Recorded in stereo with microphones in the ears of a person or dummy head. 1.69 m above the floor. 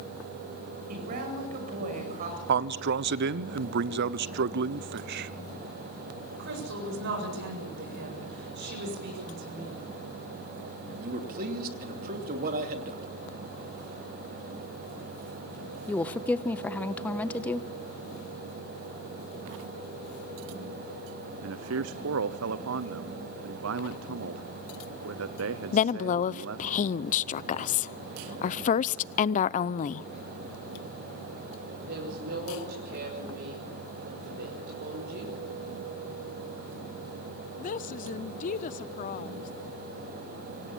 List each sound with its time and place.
0.9 s a woman speaking: 55° right (ahead or behind), 6.5 m; by 2.4 s 50° right (ahead or behind), 6.5 m
2.5 s a man speaking: 65° right (ahead or behind), 0.8 m
6.4 s a woman speaking: 70° right (ahead or behind), 8 m
11.0 s a man speaking: 45° right (ahead or behind), 2.5 m
15.9 s a woman speaking: 15° left (ahead or behind), 1.0 m
21.4 s a man speaking: 85° right, 0.7 m
25.7 s a woman speaking: 45° left (ahead or behind), 0.6 m
31.9 s a woman speaking: 60° right (ahead or behind), 5.5 m
37.6 s a woman speaking: 45° left (ahead or behind), 0.8 m